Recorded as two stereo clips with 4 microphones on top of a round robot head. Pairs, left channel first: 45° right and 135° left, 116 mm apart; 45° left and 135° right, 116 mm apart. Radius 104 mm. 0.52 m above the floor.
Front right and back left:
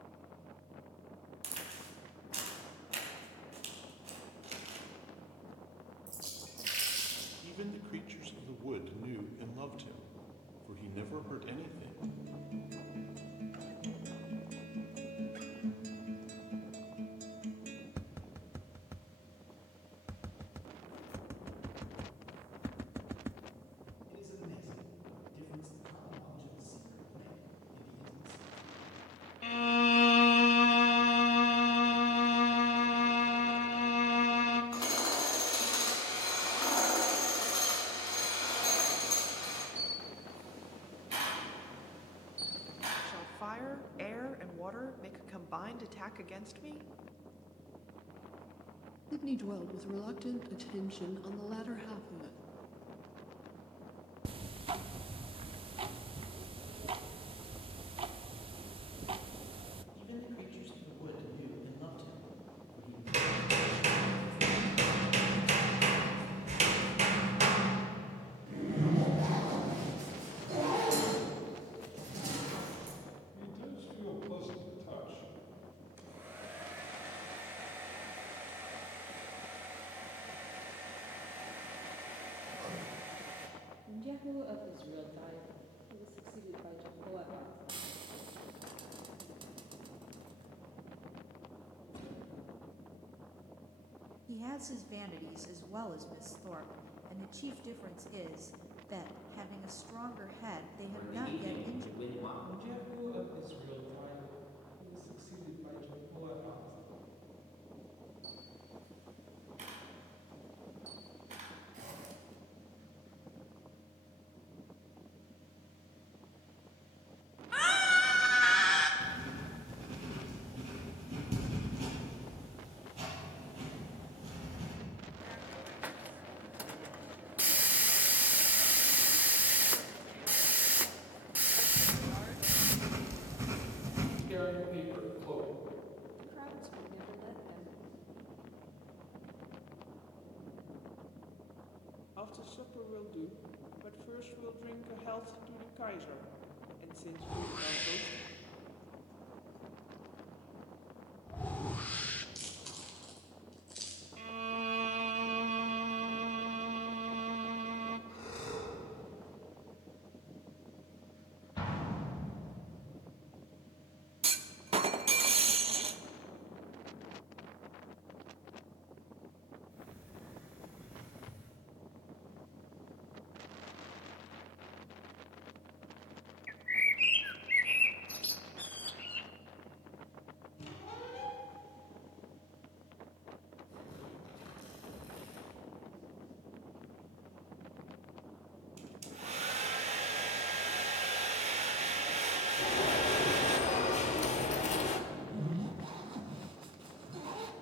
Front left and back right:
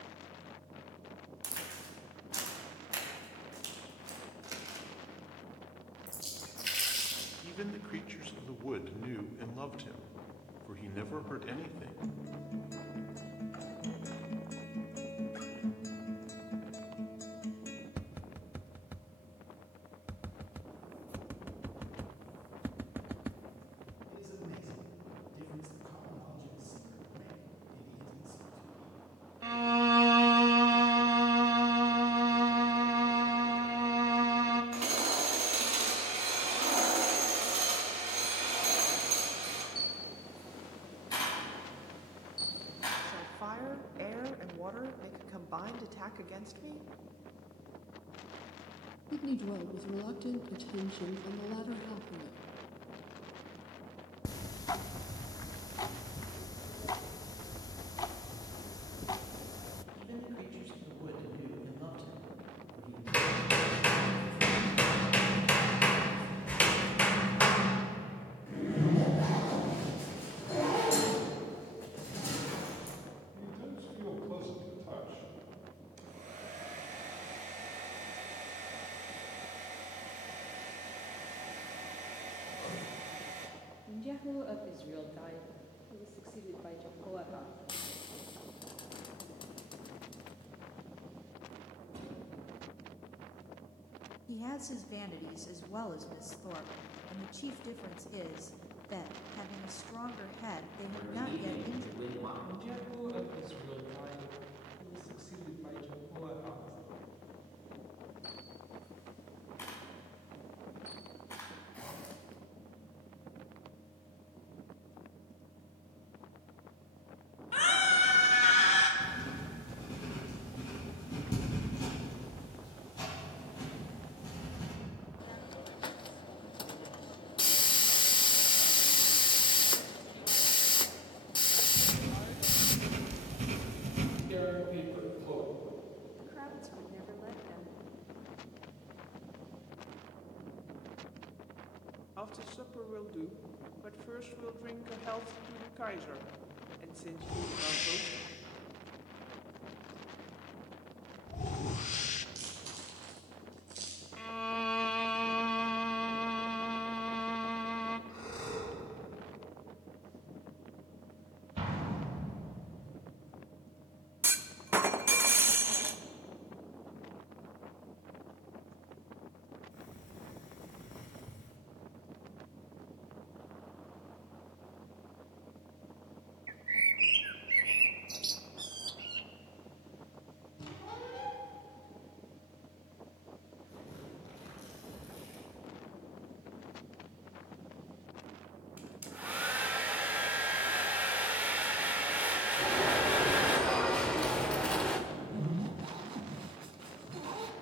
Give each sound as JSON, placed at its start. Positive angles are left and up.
{"t": 1.4, "sound": "a crack", "azimuth_deg": 165, "distance_m": 3.0}
{"t": 4.4, "sound": "crumpling", "azimuth_deg": 165, "distance_m": 2.5}
{"t": 6.1, "sound": "a splash", "azimuth_deg": 135, "distance_m": 5.0}
{"t": 7.4, "sound": "a man speaking", "azimuth_deg": 125, "distance_m": 1.2}
{"t": 12.0, "sound": "a guitar", "azimuth_deg": 110, "distance_m": 0.6}
{"t": 18.0, "sound": "tapping", "azimuth_deg": 175, "distance_m": 0.5}
{"t": 24.1, "sound": "a man speaking", "azimuth_deg": -75, "distance_m": 6.0}
{"t": 29.4, "sound": "a violin", "azimuth_deg": -70, "distance_m": 0.8}
{"t": 34.7, "sound": "hammering", "azimuth_deg": -105, "distance_m": 3.0}
{"t": 39.8, "sound": "a camera shutter", "azimuth_deg": 100, "distance_m": 6.5}
{"t": 43.0, "sound": "a woman speaking", "azimuth_deg": -130, "distance_m": 1.1}
{"t": 49.1, "sound": "a woman speaking", "azimuth_deg": 40, "distance_m": 0.9}
{"t": 54.2, "sound": "ticking", "azimuth_deg": 100, "distance_m": 0.6}
{"t": 59.9, "sound": "a man speaking", "azimuth_deg": -80, "distance_m": 4.5}
{"t": 63.1, "sound": "hammering", "azimuth_deg": 125, "distance_m": 1.8}
{"t": 68.5, "sound": "a zipper", "azimuth_deg": 115, "distance_m": 5.0}
{"t": 73.3, "sound": "a man speaking", "azimuth_deg": -65, "distance_m": 4.5}
{"t": 76.0, "sound": "a hair dryer", "azimuth_deg": -150, "distance_m": 2.0}
{"t": 82.5, "sound": "writing", "azimuth_deg": 75, "distance_m": 0.9}
{"t": 83.9, "sound": "a woman speaking", "azimuth_deg": 130, "distance_m": 1.4}
{"t": 87.7, "sound": "frying", "azimuth_deg": 90, "distance_m": 1.0}
{"t": 91.9, "sound": "a thud", "azimuth_deg": -90, "distance_m": 6.0}
{"t": 94.3, "sound": "a woman speaking", "azimuth_deg": 90, "distance_m": 0.8}
{"t": 100.9, "sound": "a man speaking", "azimuth_deg": -80, "distance_m": 5.5}
{"t": 102.4, "sound": "a woman speaking", "azimuth_deg": 140, "distance_m": 4.0}
{"t": 108.2, "sound": "a camera shutter", "azimuth_deg": 115, "distance_m": 3.0}
{"t": 111.7, "sound": "a zipper", "azimuth_deg": 125, "distance_m": 2.0}
{"t": 117.5, "sound": "a scream", "azimuth_deg": 40, "distance_m": 1.9}
{"t": 119.0, "sound": "writing", "azimuth_deg": 100, "distance_m": 6.0}
{"t": 125.2, "sound": "a hiss", "azimuth_deg": 65, "distance_m": 0.6}
{"t": 131.8, "sound": "writing", "azimuth_deg": -160, "distance_m": 1.4}
{"t": 134.3, "sound": "tearing paper", "azimuth_deg": -150, "distance_m": 3.5}
{"t": 136.2, "sound": "a woman speaking", "azimuth_deg": 165, "distance_m": 2.0}
{"t": 142.2, "sound": "a woman speaking", "azimuth_deg": -40, "distance_m": 1.2}
{"t": 147.2, "sound": "a whoosh", "azimuth_deg": 30, "distance_m": 0.6}
{"t": 152.3, "sound": "chewing", "azimuth_deg": -135, "distance_m": 3.5}
{"t": 154.2, "sound": "a violin", "azimuth_deg": 130, "distance_m": 0.8}
{"t": 158.1, "sound": "breathing", "azimuth_deg": -5, "distance_m": 5.0}
{"t": 161.6, "sound": "an explosion", "azimuth_deg": -100, "distance_m": 5.5}
{"t": 164.2, "sound": "a clunk", "azimuth_deg": 155, "distance_m": 0.7}
{"t": 169.7, "sound": "a sliding door", "azimuth_deg": 55, "distance_m": 1.7}
{"t": 176.5, "sound": "a bird", "azimuth_deg": -115, "distance_m": 0.5}
{"t": 180.6, "sound": "a squeak", "azimuth_deg": -10, "distance_m": 2.5}
{"t": 183.7, "sound": "tearing paper", "azimuth_deg": 10, "distance_m": 6.5}
{"t": 188.8, "sound": "a hair dryer", "azimuth_deg": 150, "distance_m": 1.2}
{"t": 192.6, "sound": "an alarm", "azimuth_deg": -35, "distance_m": 1.3}
{"t": 195.1, "sound": "a zipper", "azimuth_deg": 180, "distance_m": 0.8}